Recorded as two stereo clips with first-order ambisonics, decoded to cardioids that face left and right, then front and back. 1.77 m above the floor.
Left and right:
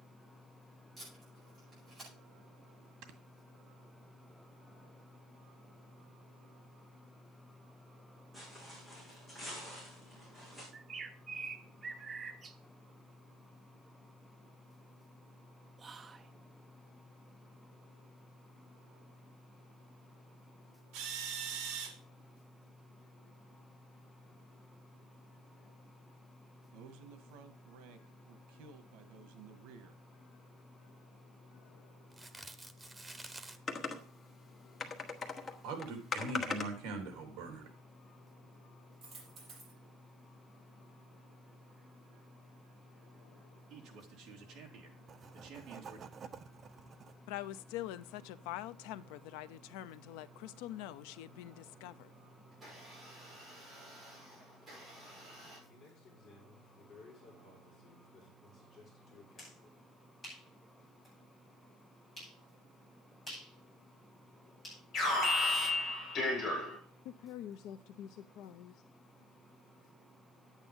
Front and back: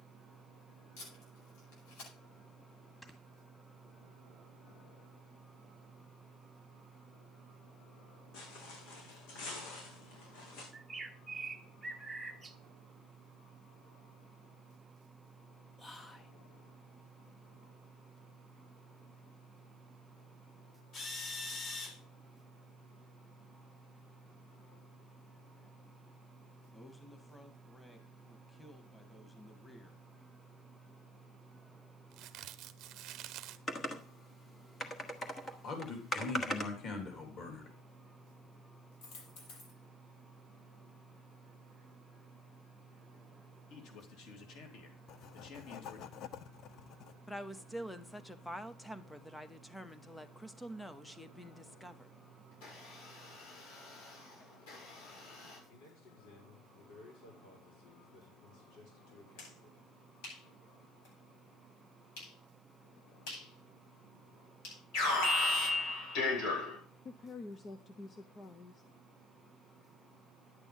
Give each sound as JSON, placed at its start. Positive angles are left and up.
{"t": 1.0, "sound": "tape being pulled", "azimuth_deg": 0, "distance_m": 9.0}
{"t": 3.0, "sound": "snoring", "azimuth_deg": -85, "distance_m": 1.8}
{"t": 8.3, "sound": "footsteps", "azimuth_deg": 5, "distance_m": 5.0}
{"t": 10.7, "sound": "a bird", "azimuth_deg": -120, "distance_m": 0.8}
{"t": 15.8, "sound": "whispering", "azimuth_deg": -55, "distance_m": 0.6}
{"t": 20.9, "sound": "a drill", "azimuth_deg": -55, "distance_m": 3.0}
{"t": 26.7, "sound": "a man speaking", "azimuth_deg": -85, "distance_m": 1.6}
{"t": 32.1, "sound": "a crack", "azimuth_deg": -170, "distance_m": 0.7}
{"t": 33.7, "sound": "typing on a keyboard", "azimuth_deg": 60, "distance_m": 1.3}
{"t": 35.6, "sound": "a man speaking", "azimuth_deg": -55, "distance_m": 3.5}
{"t": 39.0, "sound": "a dropped coin", "azimuth_deg": -20, "distance_m": 5.0}
{"t": 43.7, "sound": "a man speaking", "azimuth_deg": -40, "distance_m": 3.0}
{"t": 45.1, "sound": "writing", "azimuth_deg": -35, "distance_m": 0.6}
{"t": 47.3, "sound": "a woman speaking", "azimuth_deg": 90, "distance_m": 0.7}
{"t": 52.5, "sound": "a blender", "azimuth_deg": -10, "distance_m": 7.0}
{"t": 55.7, "sound": "a man speaking", "azimuth_deg": 30, "distance_m": 6.0}
{"t": 59.4, "sound": "a finger snap", "azimuth_deg": 10, "distance_m": 9.5}
{"t": 64.9, "sound": "an alarm", "azimuth_deg": 35, "distance_m": 7.5}
{"t": 67.0, "sound": "a woman speaking", "azimuth_deg": 70, "distance_m": 0.6}